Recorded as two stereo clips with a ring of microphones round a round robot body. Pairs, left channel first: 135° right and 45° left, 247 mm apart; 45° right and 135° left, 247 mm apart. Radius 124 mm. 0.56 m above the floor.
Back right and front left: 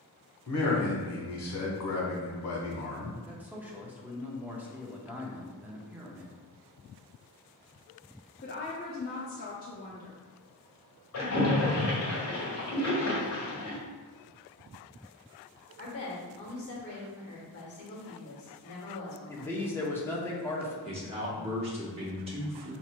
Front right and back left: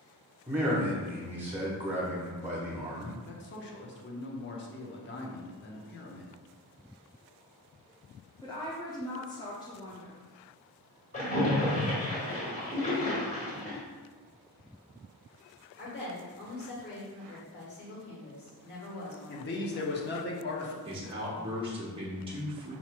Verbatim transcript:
Marry me, he said, grabbing him by the arm. That socialist would no more steal a diamond than a pyramid. But Ivor did not stop to wonder. Our bed, only separated from the earth by a single fetus, never was one. In these there was nothing artificial. His outburst had been too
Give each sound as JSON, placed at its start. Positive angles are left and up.
{"t": 0.5, "sound": "a man speaking", "azimuth_deg": -145, "distance_m": 1.5}
{"t": 3.2, "sound": "a man speaking", "azimuth_deg": -35, "distance_m": 0.8}
{"t": 8.4, "sound": "a woman speaking", "azimuth_deg": -110, "distance_m": 0.7}
{"t": 11.1, "sound": "a splash", "azimuth_deg": -105, "distance_m": 1.6}
{"t": 15.8, "sound": "a woman speaking", "azimuth_deg": -90, "distance_m": 1.7}
{"t": 19.3, "sound": "a man speaking", "azimuth_deg": -60, "distance_m": 0.8}
{"t": 20.9, "sound": "a man speaking", "azimuth_deg": 90, "distance_m": 0.9}